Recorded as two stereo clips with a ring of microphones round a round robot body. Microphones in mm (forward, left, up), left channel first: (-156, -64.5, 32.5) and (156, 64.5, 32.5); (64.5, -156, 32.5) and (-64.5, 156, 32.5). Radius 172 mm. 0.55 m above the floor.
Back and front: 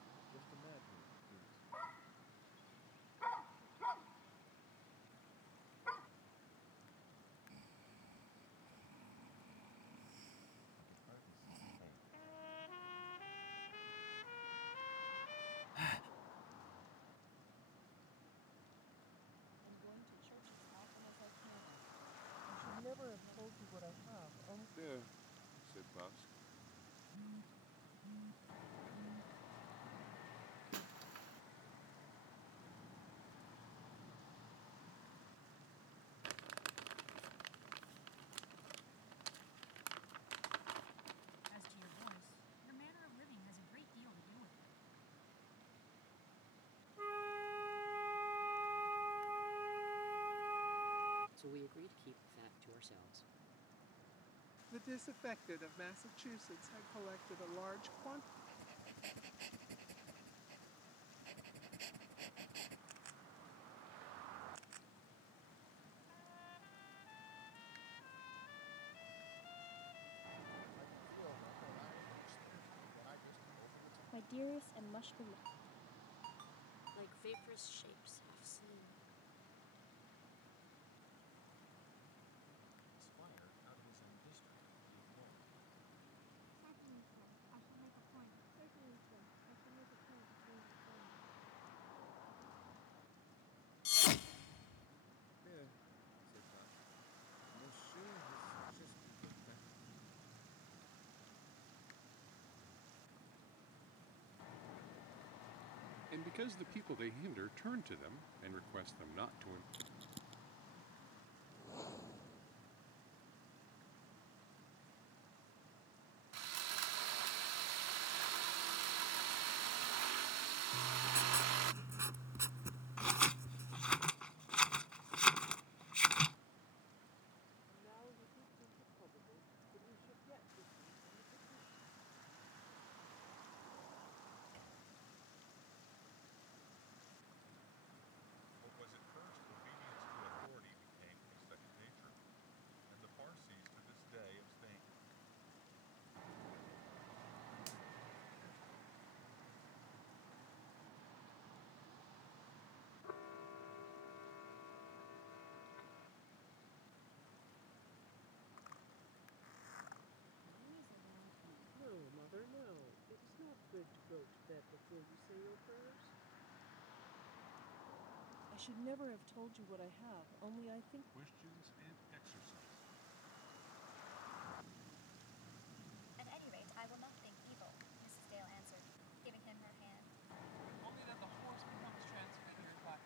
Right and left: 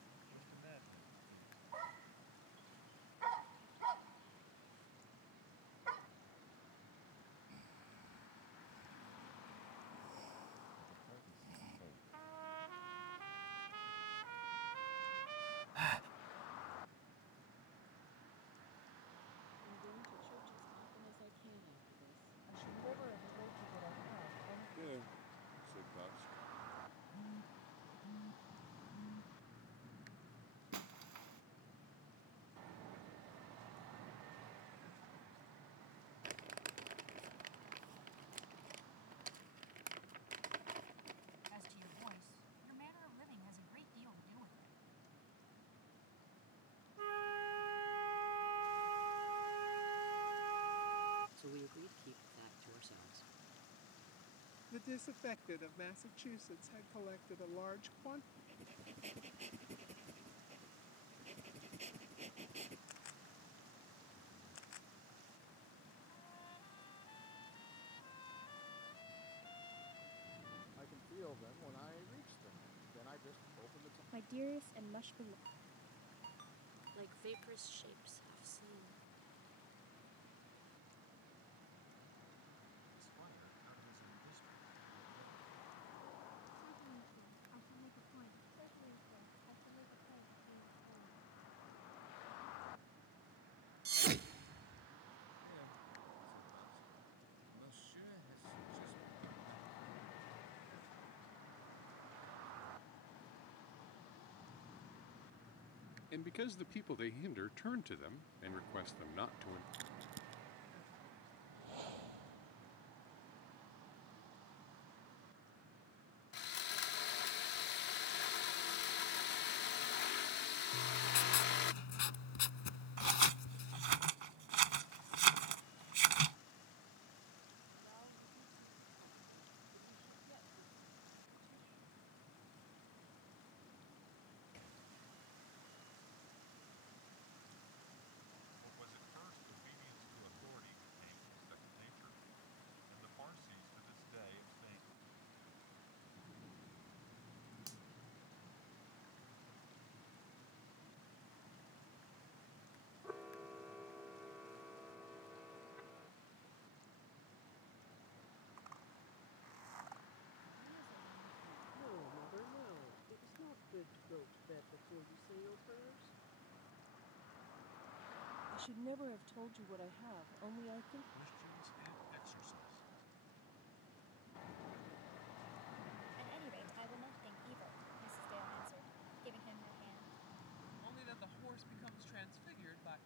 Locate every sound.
0.3 s a man speaking: 125° left
1.7 s a dog barking: 115° left
7.5 s snoring: 65° left
10.8 s a man speaking: 135° right
12.1 s a trumpet: 135° left
15.8 s a gasp: 135° left
19.6 s a woman speaking: 55° left
22.5 s a woman speaking: 60° right
24.8 s a man speaking: 105° left
27.1 s a phone buzzing: 20° right
30.7 s breaking glass: 70° left
36.2 s crumpling: 55° left
41.5 s a woman speaking: 145° left
47.0 s a flute: 105° left
51.4 s a man speaking: 75° left
54.7 s a woman speaking: 65° right
58.4 s breathing: 40° left
62.9 s a camera shutter: 25° right
66.1 s a trumpet: 145° right
70.8 s a man speaking: 20° left
74.1 s a woman speaking: 150° left
75.5 s a ringtone: 50° left
77.0 s a woman speaking: 160° left
83.0 s a man speaking: 155° left
86.5 s a woman speaking: 15° right
88.5 s a woman speaking: 40° right
93.8 s a thud: 175° left
95.4 s a man speaking: 135° left
99.2 s an explosion: 65° left
106.1 s a man speaking: 25° right
109.7 s a crack: 95° left
111.4 s a whoosh: 120° left
116.3 s sawing: 15° right
120.7 s writing: 60° right
123.0 s scissors: 115° left
127.7 s a woman speaking: 120° left
134.5 s a door slam: 5° right
138.6 s a man speaking: 80° left
147.7 s a finger snap: 35° left
153.0 s a camera shutter: 165° right
158.6 s a zipper: 145° left
160.4 s a woman speaking: 75° left
161.8 s a woman speaking: 25° right
168.5 s a woman speaking: 65° left
171.1 s a man speaking: 65° right
176.2 s a woman speaking: 175° right
180.8 s a woman speaking: 10° right